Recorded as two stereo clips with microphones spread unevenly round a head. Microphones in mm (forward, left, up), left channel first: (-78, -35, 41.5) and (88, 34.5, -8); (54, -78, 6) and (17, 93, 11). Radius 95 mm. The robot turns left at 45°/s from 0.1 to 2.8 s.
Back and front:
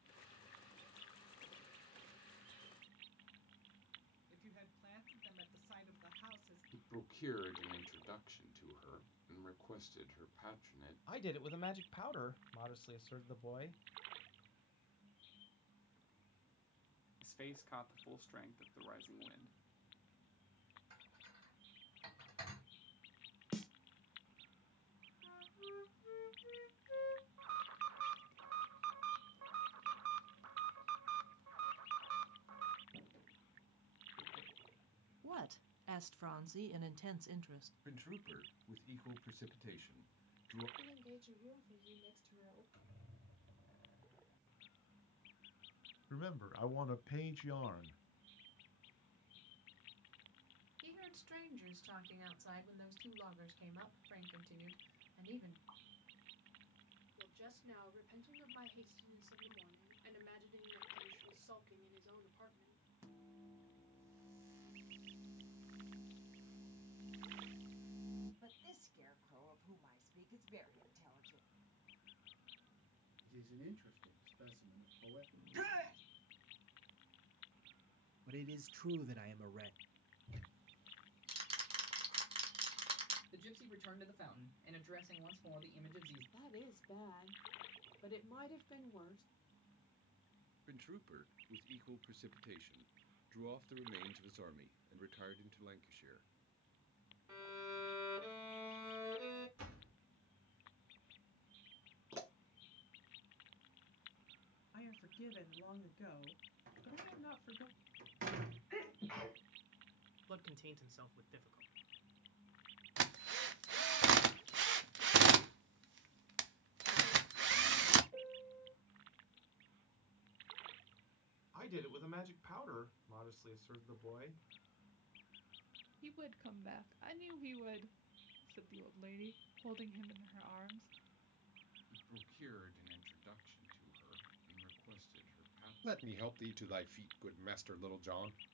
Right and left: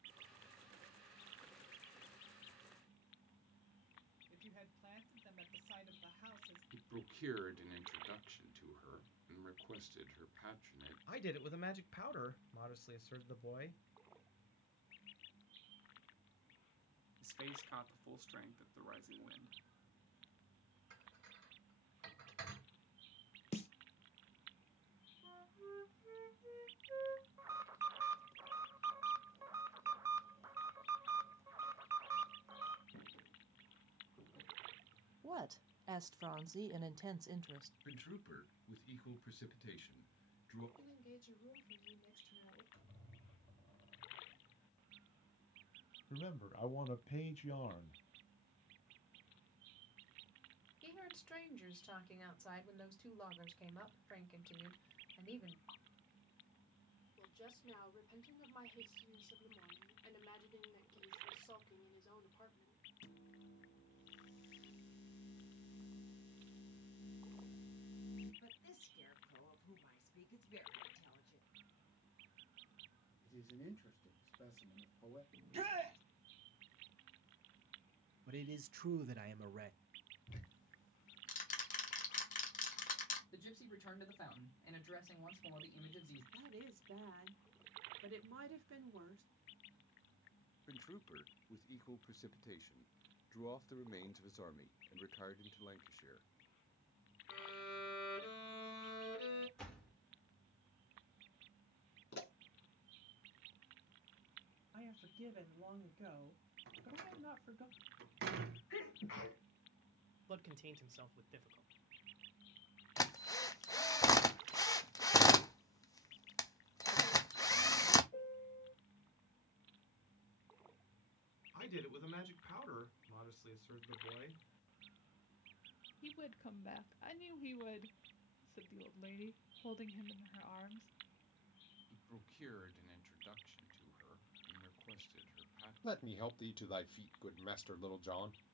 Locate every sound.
4.3 s a woman speaking: 55° left, 1.2 m
6.7 s a man speaking: 135° left, 1.1 m
11.1 s a man speaking: 110° right, 0.6 m
17.2 s a man speaking: 120° left, 1.1 m
20.9 s dishes clattering: 90° left, 2 m
23.5 s a snare drum: 95° right, 0.6 m
25.2 s a flute: 175° left, 0.7 m
27.4 s an alarm: 30° left, 0.5 m
32.9 s footsteps: 40° right, 2.5 m; by 34.5 s 5° left, 2.5 m
35.2 s a woman speaking: 35° left, 0.6 m
37.9 s a man speaking: 60° right, 1.5 m
40.8 s a woman speaking: 35° right, 1.9 m
42.7 s a squeak: 15° right, 3 m
46.1 s a man speaking: 135° right, 0.6 m
50.8 s a woman speaking: 5° left, 1.9 m
55.7 s a pop: 10° left, 2 m
57.2 s a woman speaking: 10° right, 2.5 m
63.0 s a microwave: 55° right, 1.7 m
68.4 s a woman speaking: 55° right, 1.8 m
73.2 s a man speaking: 5° right, 1.3 m
75.3 s a shout: 45° left, 1.4 m
78.3 s a man speaking: 65° left, 0.5 m
80.3 s ticking: 45° right, 1.3 m
83.3 s a man speaking: 5° right, 2.5 m
86.3 s a woman speaking: 135° left, 1.1 m
90.7 s a man speaking: 5° right, 0.5 m
97.3 s a violin: 55° right, 2 m
99.6 s a door slam: 10° left, 1.8 m
102.1 s a pop: 60° right, 1.9 m
104.7 s a woman speaking: 160° left, 1.1 m
106.7 s a door slam: 75° left, 1.0 m
108.7 s a sneeze: 80° right, 1.1 m
110.3 s a man speaking: 55° left, 0.8 m
113.0 s a drill: 5° right, 0.7 m
118.1 s a piano: 40° right, 2 m
121.5 s a man speaking: 55° right, 2.5 m
126.0 s a woman speaking: 25° right, 0.7 m
131.9 s a man speaking: 15° left, 1.4 m
135.8 s a man speaking: 15° right, 0.8 m